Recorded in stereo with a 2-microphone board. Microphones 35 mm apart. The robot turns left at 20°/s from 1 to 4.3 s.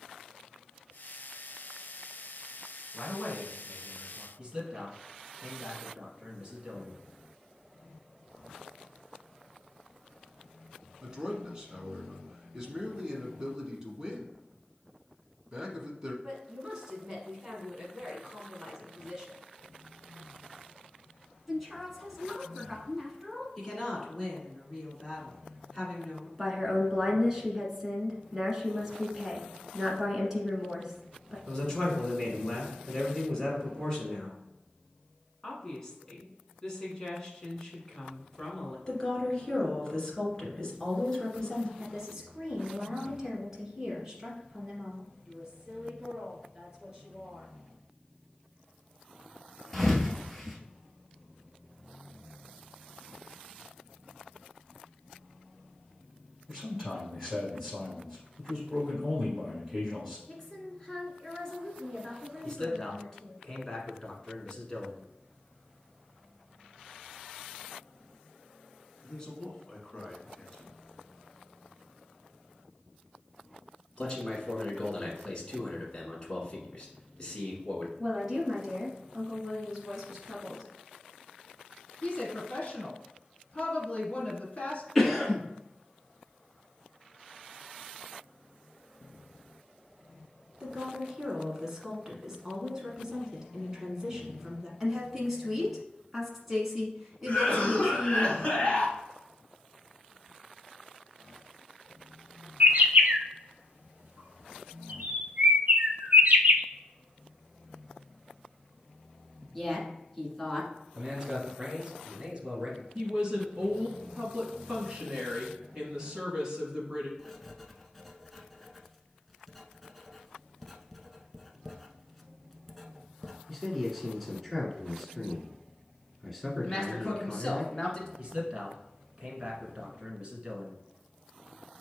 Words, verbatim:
Right away, he slipped out, came back with Doctor and Missus Dillon. Adroitness, however, is merely an ability to win. Back of it, there. But you must admit, we found you in a very compromising position. Then Charles has not forgotten after all. You cannot win a real battle, having no. By her own blindness she had sinned, now she must repay, not by empty remorse. But it was a trifle that made him laugh, but everything was out of proportion now. Obviously, the suggestion should come from a... The god or hero of the sculptor is always represented. And this scream, loud and terrible to hear, struck upon them all. You're a silly girl, that's what you are. For some time they sat in silence, which was broken only by an occasional... Hickson hung irresolutely about the room. He slipped out, came back with Doctor and Missus Dillon. There's a wolf, I cried, Captain. Clutching my four hundred gold, and I placed two hundred of them on twelve figures to see what would... Well, I do, my dear. Uncle William's voice was troubled. He's a professional. Probably one of the fastest... The god or hero of the sculptor is always represented in a transition from that. And have things to eat? Asked Stacy. It looks me. Yet, he thought. A man's got the praise, he may as well reckon. He was an old public functionary in the service of the British. He said he had seen some trout in the stream. My supper. The master cook himself mounted. He slipped out, came back with Doctor and Missus Dillon.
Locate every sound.
2.9 s a man speaking: 30° left (ahead or behind), 1.3 m; by 4.3 s 35° left (ahead or behind), 1.3 m
4.4 s a man speaking: 25° right (ahead or behind), 1.6 m
11.0 s a man speaking: 15° right (ahead or behind), 1.1 m
16.2 s a woman speaking: 20° right (ahead or behind), 1.4 m
21.5 s a woman speaking: 5° right (ahead or behind), 1.1 m
23.6 s a woman speaking: 5° left (ahead or behind), 1.9 m
26.4 s a woman speaking: 10° right (ahead or behind), 1.3 m
31.5 s a man speaking: 20° left (ahead or behind), 1.7 m
35.4 s a woman speaking: 20° left (ahead or behind), 1.5 m
38.9 s a woman speaking: 15° left (ahead or behind), 1.9 m
41.8 s a woman speaking: 15° right (ahead or behind), 1.3 m
45.2 s a woman speaking: 15° right (ahead or behind), 2 m
49.7 s a thud: centre (ahead or behind), 1.1 m
56.5 s a man speaking: 5° left (ahead or behind), 2 m
60.3 s a woman speaking: 15° left (ahead or behind), 1.7 m
62.4 s a man speaking: 25° left (ahead or behind), 1.2 m
69.0 s a man speaking: 20° left (ahead or behind), 1.1 m
74.0 s a man speaking: 25° left (ahead or behind), 1.3 m
78.0 s a woman speaking: 5° right (ahead or behind), 1.8 m
82.0 s a woman speaking: 35° left (ahead or behind), 1.6 m
85.0 s a cough: 5° left (ahead or behind), 1.1 m
90.6 s a woman speaking: 15° right (ahead or behind), 1.0 m
94.8 s a woman speaking: 5° right (ahead or behind), 1.2 m
97.3 s a cough: 35° left (ahead or behind), 1.5 m
102.6 s a bird: 55° right (ahead or behind), 0.8 m
109.5 s a woman speaking: 10° left (ahead or behind), 1.3 m
111.0 s a man speaking: 20° right (ahead or behind), 2.0 m
113.0 s a woman speaking: 25° right (ahead or behind), 1.7 m
117.2 s writing: 5° left (ahead or behind), 0.6 m
123.5 s a man speaking: 5° left (ahead or behind), 2.0 m
126.6 s a man speaking: 20° left (ahead or behind), 1.3 m
128.2 s a man speaking: 35° right (ahead or behind), 1.4 m